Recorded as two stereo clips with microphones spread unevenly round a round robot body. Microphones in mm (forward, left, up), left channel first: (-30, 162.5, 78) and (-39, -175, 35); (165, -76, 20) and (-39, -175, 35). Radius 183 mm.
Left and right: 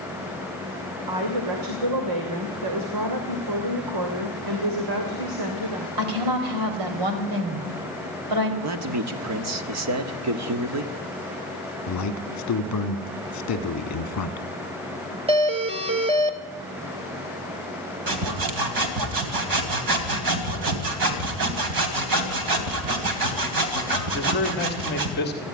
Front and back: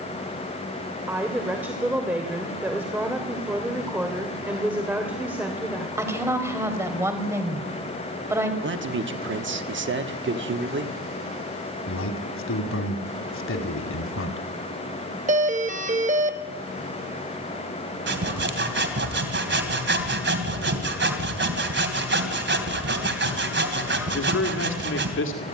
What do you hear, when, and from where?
1.1 s a woman speaking: 70° right, 2.5 m
6.0 s a woman speaking: 75° right, 4 m
8.6 s a man speaking: 120° right, 1.5 m
11.9 s a man speaking: 45° left, 1.9 m
15.3 s a doorbell: 130° right, 1.8 m
18.1 s sawing: 115° right, 3 m
24.1 s a man speaking: 25° left, 2.0 m